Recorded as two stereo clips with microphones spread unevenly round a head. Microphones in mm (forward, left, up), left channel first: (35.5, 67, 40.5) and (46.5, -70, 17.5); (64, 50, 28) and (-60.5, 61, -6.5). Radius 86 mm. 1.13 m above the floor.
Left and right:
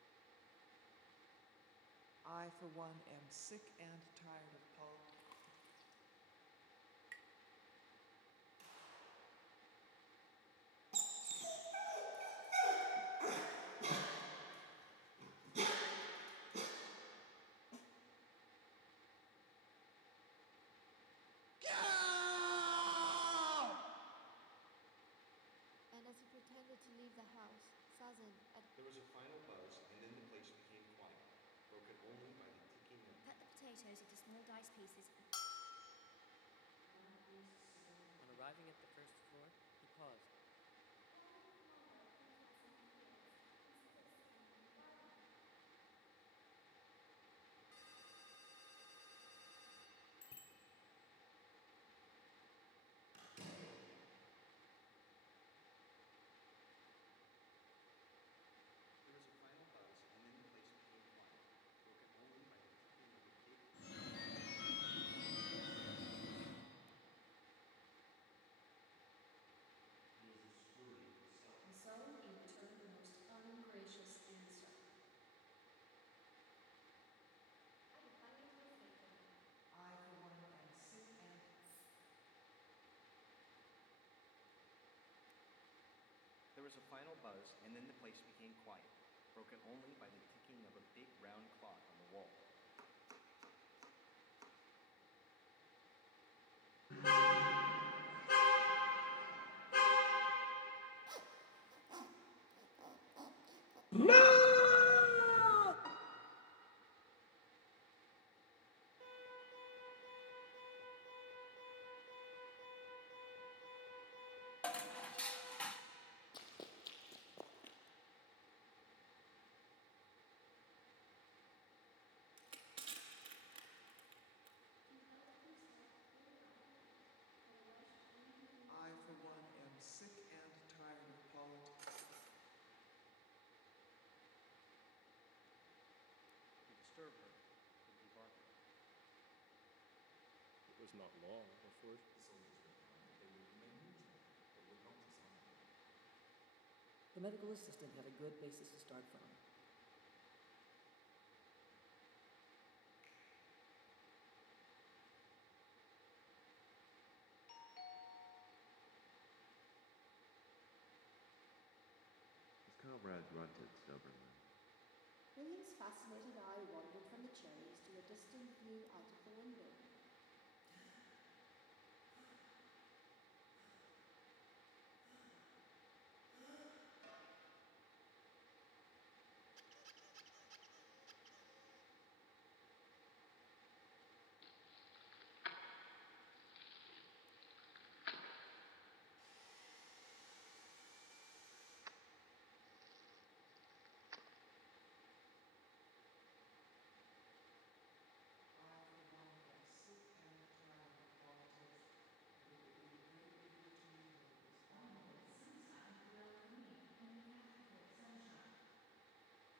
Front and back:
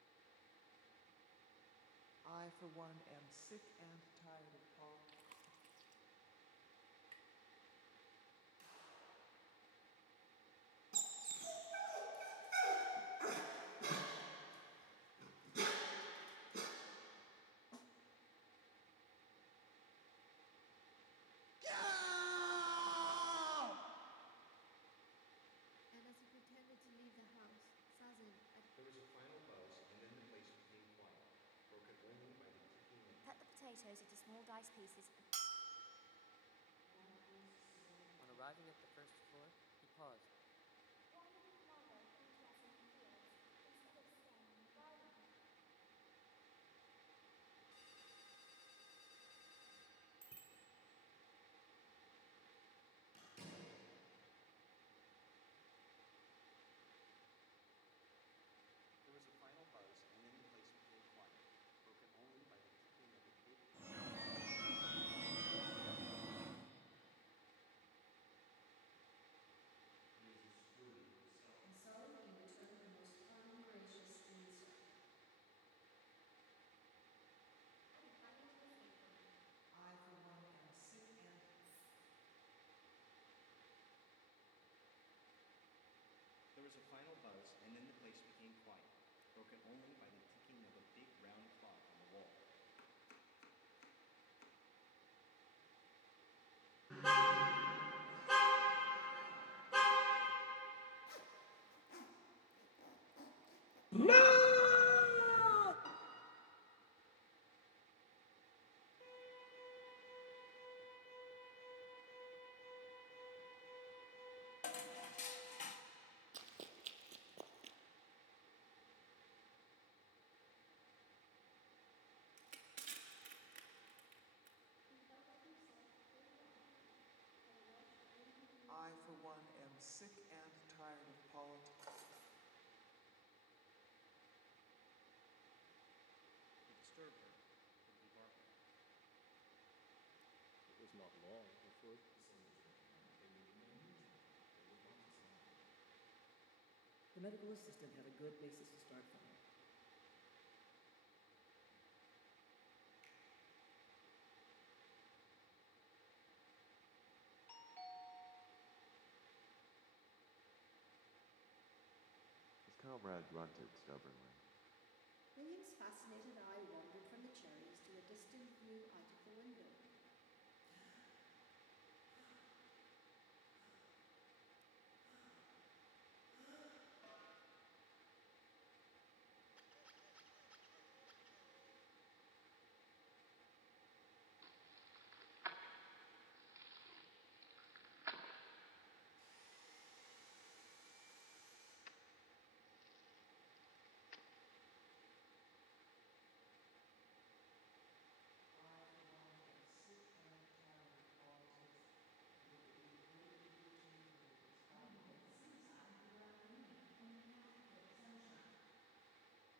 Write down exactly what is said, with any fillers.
I, for one, am sick and tired of Paul. And as he pretended to leave the house, Sazin at There was a final buzz, and then the place became quiet, broken only by the ticking of... Cut the potatoes into small dice pieces. On arriving at the first floor, he paused. There was a final buzz, and then the place became quiet, broken only by the ticking of the gate. And so he returned the most ungracious answer. I, for one, am sick and... There was a final buzz, and then the place became quiet, broken only by the ticking of a big round clock on the wall. I, for one, am sick and tired of politics. To disturb her would be bothered. It was not long before the medical assistant had a good basis to start from. Comrade grunted stubbornly. William's fascinated eye wandered from the cherries to a distant view out of the window.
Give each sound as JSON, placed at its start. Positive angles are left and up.
{"t": 2.2, "sound": "a woman speaking", "azimuth_deg": -155, "distance_m": 1.0}
{"t": 5.1, "sound": "chewing", "azimuth_deg": 165, "distance_m": 1.3}
{"t": 7.1, "sound": "tapping", "azimuth_deg": -120, "distance_m": 0.5}
{"t": 8.6, "sound": "a gunshot", "azimuth_deg": -140, "distance_m": 6.5}
{"t": 10.9, "sound": "a dog barking", "azimuth_deg": -140, "distance_m": 2.5}
{"t": 17.7, "sound": "a snare drum", "azimuth_deg": 55, "distance_m": 1.7}
{"t": 21.6, "sound": "a scream", "azimuth_deg": -135, "distance_m": 1.3}
{"t": 25.9, "sound": "a woman speaking", "azimuth_deg": -35, "distance_m": 1.1}
{"t": 28.8, "sound": "a man speaking", "azimuth_deg": -45, "distance_m": 3.0}
{"t": 33.2, "sound": "a woman speaking", "azimuth_deg": 115, "distance_m": 1.1}
{"t": 35.3, "sound": "a bell", "azimuth_deg": 160, "distance_m": 0.9}
{"t": 36.9, "sound": "a woman speaking", "azimuth_deg": -110, "distance_m": 3.0}
{"t": 38.2, "sound": "a man speaking", "azimuth_deg": 60, "distance_m": 0.8}
{"t": 41.1, "sound": "a woman speaking", "azimuth_deg": 115, "distance_m": 6.0}
{"t": 47.7, "sound": "a ringtone", "azimuth_deg": 25, "distance_m": 4.0}
{"t": 50.2, "sound": "a bicycle bell", "azimuth_deg": 45, "distance_m": 3.0}
{"t": 53.1, "sound": "a door slam", "azimuth_deg": -130, "distance_m": 8.5}
{"t": 59.1, "sound": "a man speaking", "azimuth_deg": 115, "distance_m": 2.5}
{"t": 63.7, "sound": "a phone ringing", "azimuth_deg": 100, "distance_m": 1.2}
{"t": 70.2, "sound": "a man speaking", "azimuth_deg": -140, "distance_m": 6.5}
{"t": 71.6, "sound": "a woman speaking", "azimuth_deg": -45, "distance_m": 6.5}
{"t": 77.9, "sound": "a woman speaking", "azimuth_deg": -170, "distance_m": 6.5}
{"t": 79.7, "sound": "a woman speaking", "azimuth_deg": -175, "distance_m": 7.0}
{"t": 81.6, "sound": "cutlery clinking", "azimuth_deg": -125, "distance_m": 9.5}
{"t": 86.6, "sound": "a man speaking", "azimuth_deg": 15, "distance_m": 2.0}
{"t": 92.8, "sound": "chopping", "azimuth_deg": -20, "distance_m": 1.6}
{"t": 96.9, "sound": "a car horn", "azimuth_deg": 85, "distance_m": 5.5}
{"t": 101.1, "sound": "a zipper", "azimuth_deg": -25, "distance_m": 1.8}
{"t": 103.9, "sound": "a scream", "azimuth_deg": 45, "distance_m": 0.8}
{"t": 105.8, "sound": "a piano", "azimuth_deg": 25, "distance_m": 3.0}
{"t": 109.0, "sound": "an alarm", "azimuth_deg": -55, "distance_m": 6.5}
{"t": 114.6, "sound": "dishes clattering", "azimuth_deg": 15, "distance_m": 1.3}
{"t": 116.3, "sound": "running footsteps", "azimuth_deg": 150, "distance_m": 2.0}
{"t": 122.4, "sound": "crushing", "azimuth_deg": -145, "distance_m": 1.5}
{"t": 124.9, "sound": "a woman speaking", "azimuth_deg": -90, "distance_m": 3.5}
{"t": 128.7, "sound": "a woman speaking", "azimuth_deg": 110, "distance_m": 2.5}
{"t": 131.8, "sound": "a drawer", "azimuth_deg": -105, "distance_m": 1.1}
{"t": 136.7, "sound": "a man speaking", "azimuth_deg": -175, "distance_m": 1.2}
{"t": 140.7, "sound": "a man speaking", "azimuth_deg": -65, "distance_m": 0.7}
{"t": 142.1, "sound": "a man speaking", "azimuth_deg": -20, "distance_m": 5.0}
{"t": 147.2, "sound": "a man speaking", "azimuth_deg": -40, "distance_m": 1.6}
{"t": 153.0, "sound": "a finger snap", "azimuth_deg": 175, "distance_m": 4.0}
{"t": 157.5, "sound": "a doorbell", "azimuth_deg": 75, "distance_m": 3.0}
{"t": 162.7, "sound": "a man speaking", "azimuth_deg": 115, "distance_m": 0.8}
{"t": 165.4, "sound": "a woman speaking", "azimuth_deg": -150, "distance_m": 2.0}
{"t": 170.6, "sound": "a gasp", "azimuth_deg": -130, "distance_m": 8.0}
{"t": 177.0, "sound": "a snare drum", "azimuth_deg": -85, "distance_m": 6.5}
{"t": 179.6, "sound": "a squeak", "azimuth_deg": -85, "distance_m": 0.9}
{"t": 184.4, "sound": "keys jangling", "azimuth_deg": 105, "distance_m": 2.0}
{"t": 189.2, "sound": "sawing", "azimuth_deg": -155, "distance_m": 9.0}
{"t": 191.8, "sound": "keys jangling", "azimuth_deg": -15, "distance_m": 0.7}
{"t": 198.5, "sound": "a woman speaking", "azimuth_deg": -120, "distance_m": 9.5}
{"t": 204.7, "sound": "a woman speaking", "azimuth_deg": -110, "distance_m": 9.5}